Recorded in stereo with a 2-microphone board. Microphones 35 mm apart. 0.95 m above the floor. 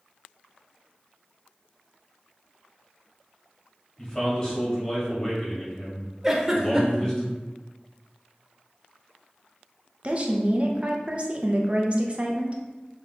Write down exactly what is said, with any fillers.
He found the soul to life awakening in him, along with his... Does she mean it? Cried Percy in the greatest excitement.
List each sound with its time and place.
4.0 s a man speaking: 25° left (ahead or behind), 1.8 m
6.2 s a giggle: 15° right (ahead or behind), 0.6 m
10.0 s a woman speaking: 35° right (ahead or behind), 0.6 m